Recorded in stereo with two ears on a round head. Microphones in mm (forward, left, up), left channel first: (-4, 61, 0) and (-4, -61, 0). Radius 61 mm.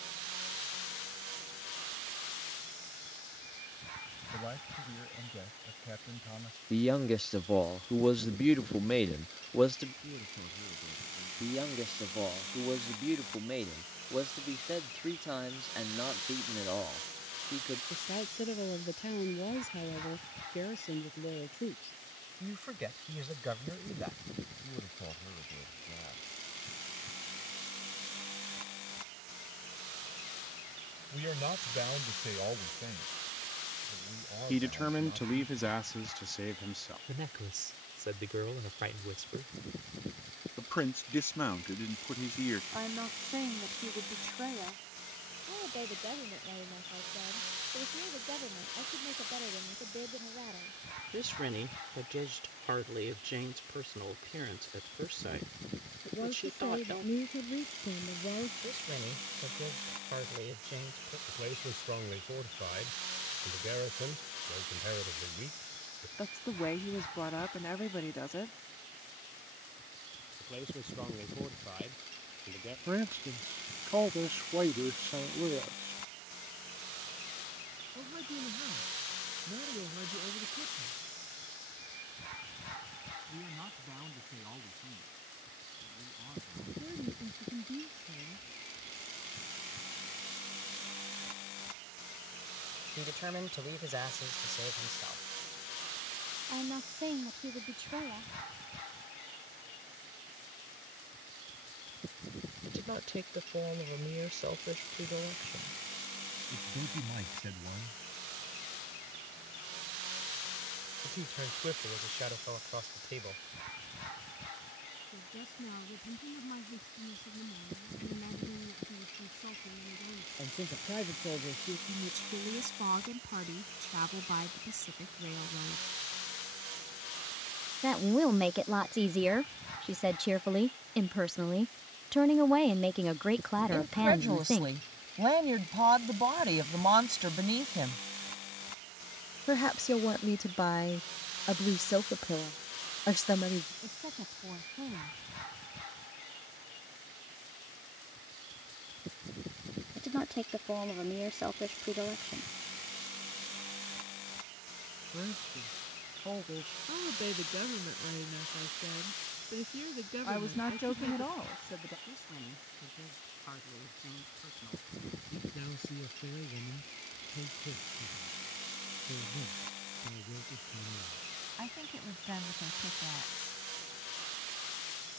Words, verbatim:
The life, career, and death of Catherine Thomas. The youngest of all, who was the beautiful maiden, was to The youngest of all, who was the beautiful maiden, was to be fed three times and not beaten at all. He could. The stout citadel of the town was, however, garrisoned with loyal troops. You forget he is a governor-elect. You would have told her to do his job. We are not bound to say all we think. But we are he determined to leave his asses to save himself. The necklace, said the girl in a frightened whisper. The prince dismounted and put his ear. I am not saying that he would betray us. I'll obey the government well enough, I said. For with near the government, I could make a better one with a bib and a rattle. Miss Rennie had judged hardly of Jane's personal appearance at first sight. It was she to thought say that news had reached him of Wallace. Miss Rennie had judged hardly of Jane's per The place was strongly fortified, and the garrison, though comparatively weak. That's the way he was brought up, and everybody does it. The place was strongly fortified, and the gar- For instance, call this waiter Saint Louis. I'll hide you in the house. Maddie will hide you over the kitchen. We are not bound to say all we think, but we are bound. Why do you think you can be, sir? He determined to leave his asses to save himself. I am not saying that he would betray us. It did not take the form of a mere selfish predilection. It's Dopey Mike, said one. The two turned swiftly as a shadow fell across the table. For just now, repenting of my hastiness of the morning, and imagining that he was less sulky than his own. And since a private soldier he... In which Phileas Fogg and party travel by the Pacific Railroad. That will make it lots easier, she said cheerfully, impersonally, turning away and making a great clatter of pans in the sink. Lanyard pawed the body of the monster beneath him. Perhaps you'll want me to buy a blue sofa pillow, or some other... It's such a poor thing. It did not take the form of a mere selfish predilection. For instance, call this... I'll obey the government right enough, I said. But if you're the government... I was not I joking at a... all, said the... Do- Miss Rennie had judged hardly of Jane's personal appearance. If thou see a fair woman, pay court to her. For thus thou wilt obtain a wife. I think it was done with a pickaxe.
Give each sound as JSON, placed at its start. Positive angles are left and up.
{"t": 4.3, "sound": "a man speaking", "side_deg": 5}
{"t": 6.7, "sound": "a man speaking", "side_deg": 5}
{"t": 10.0, "sound": "a man speaking", "side_deg": -65}
{"t": 11.4, "sound": "a man speaking", "side_deg": -5}
{"t": 17.9, "sound": "a woman speaking", "side_deg": 50}
{"t": 22.4, "sound": "a man speaking", "side_deg": -5}
{"t": 24.6, "sound": "a man speaking", "side_deg": 35}
{"t": 31.1, "sound": "a man speaking", "side_deg": -55}
{"t": 34.5, "sound": "a man speaking", "side_deg": 0}
{"t": 37.1, "sound": "a man speaking", "side_deg": -60}
{"t": 40.6, "sound": "a man speaking", "side_deg": 15}
{"t": 42.7, "sound": "a woman speaking", "side_deg": -20}
{"t": 45.5, "sound": "a woman speaking", "side_deg": -40}
{"t": 51.1, "sound": "a woman speaking", "side_deg": -65}
{"t": 56.0, "sound": "a woman speaking", "side_deg": 45}
{"t": 58.6, "sound": "a woman speaking", "side_deg": -55}
{"t": 61.3, "sound": "a man speaking", "side_deg": -65}
{"t": 66.2, "sound": "a woman speaking", "side_deg": 20}
{"t": 70.4, "sound": "a man speaking", "side_deg": -5}
{"t": 72.9, "sound": "a man speaking", "side_deg": -20}
{"t": 78.0, "sound": "a man speaking", "side_deg": -35}
{"t": 83.3, "sound": "a man speaking", "side_deg": -15}
{"t": 86.8, "sound": "a woman speaking", "side_deg": -20}
{"t": 93.0, "sound": "a man speaking", "side_deg": -25}
{"t": 96.5, "sound": "a woman speaking", "side_deg": -35}
{"t": 102.6, "sound": "a woman speaking", "side_deg": -55}
{"t": 106.5, "sound": "a man speaking", "side_deg": -65}
{"t": 111.0, "sound": "a man speaking", "side_deg": -55}
{"t": 115.1, "sound": "a woman speaking", "side_deg": 65}
{"t": 120.4, "sound": "a man speaking", "side_deg": 10}
{"t": 121.9, "sound": "a woman speaking", "side_deg": -55}
{"t": 127.8, "sound": "a woman speaking", "side_deg": -5}
{"t": 133.7, "sound": "a woman speaking", "side_deg": -30}
{"t": 139.5, "sound": "a woman speaking", "side_deg": 25}
{"t": 143.8, "sound": "a woman speaking", "side_deg": -30}
{"t": 149.9, "sound": "a woman speaking", "side_deg": -5}
{"t": 155.1, "sound": "a man speaking", "side_deg": -10}
{"t": 156.9, "sound": "a woman speaking", "side_deg": -45}
{"t": 160.2, "sound": "a woman speaking", "side_deg": 15}
{"t": 162.1, "sound": "a woman speaking", "side_deg": 20}
{"t": 165.3, "sound": "a man speaking", "side_deg": 70}
{"t": 171.6, "sound": "a woman speaking", "side_deg": -15}